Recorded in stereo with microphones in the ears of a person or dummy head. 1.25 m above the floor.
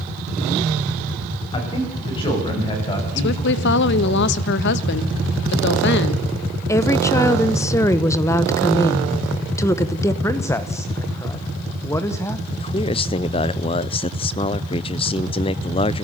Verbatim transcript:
I think the children had got... Swiftly following the loss of her husband, the Dauphin. Every child in Surrey was allowed to come in to look at the dead. Princess, I cried. What has happened? The queerest thing about it was that the smaller creatures seemed to make the larger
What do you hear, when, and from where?
1.5 s a man speaking: 25° left (ahead or behind), 6.5 m; by 4.2 s 15° left (ahead or behind), 8 m
3.2 s a woman speaking: 65° left (ahead or behind), 1.4 m
6.7 s a woman speaking: 20° left (ahead or behind), 1.1 m
10.2 s a man speaking: 10° left (ahead or behind), 1.1 m
12.5 s a man speaking: 20° left (ahead or behind), 0.5 m